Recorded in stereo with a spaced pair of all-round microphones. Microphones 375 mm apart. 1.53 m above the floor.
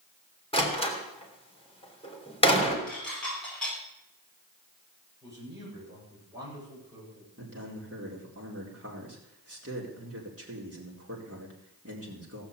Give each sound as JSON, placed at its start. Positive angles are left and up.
{"t": 0.5, "sound": "a door slam", "side_deg": 15, "distance_m": 3.0}
{"t": 2.9, "sound": "dishes clattering", "side_deg": 0, "distance_m": 7.0}
{"t": 5.2, "sound": "a man speaking", "side_deg": -10, "distance_m": 8.5}
{"t": 7.4, "sound": "a man speaking", "side_deg": -40, "distance_m": 4.0}